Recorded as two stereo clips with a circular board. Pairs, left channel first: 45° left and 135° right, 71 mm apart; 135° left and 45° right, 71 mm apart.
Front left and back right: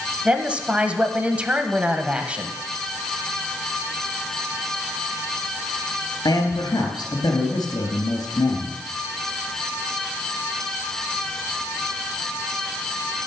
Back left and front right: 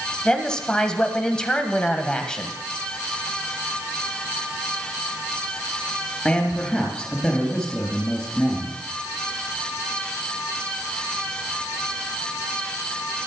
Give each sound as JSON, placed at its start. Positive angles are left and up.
{"t": 0.2, "sound": "a woman speaking", "azimuth_deg": -165, "distance_m": 1.3}
{"t": 6.2, "sound": "a man speaking", "azimuth_deg": 55, "distance_m": 3.0}